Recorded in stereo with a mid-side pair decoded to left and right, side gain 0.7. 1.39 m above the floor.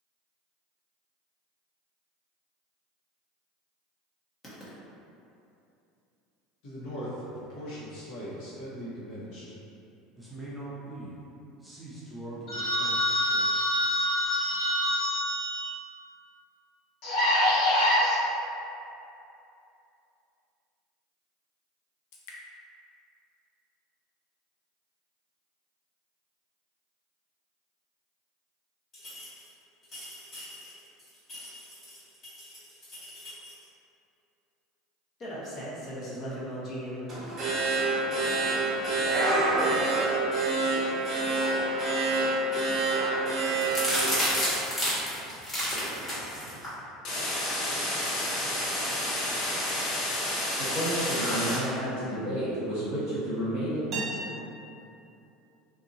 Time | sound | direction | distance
4.4 | writing | 20° left | 0.9 m
6.6 | a man speaking | 65° left | 1.3 m
10.2 | a man speaking | 5° right | 0.7 m
12.5 | a phone ringing | 70° left | 1.7 m
17.0 | a scream | 60° left | 1.1 m
22.1 | dripping | 70° left | 0.5 m
28.9 | a clink | 35° left | 1.2 m
35.2 | a man speaking | 40° left | 0.9 m
37.1 | an alarm | 35° right | 1.1 m
43.6 | a crack | 25° left | 1.4 m
47.0 | a hiss | 55° left | 0.6 m
50.6 | a man speaking | 65° left | 1.7 m
53.9 | a guitar | 35° right | 1.0 m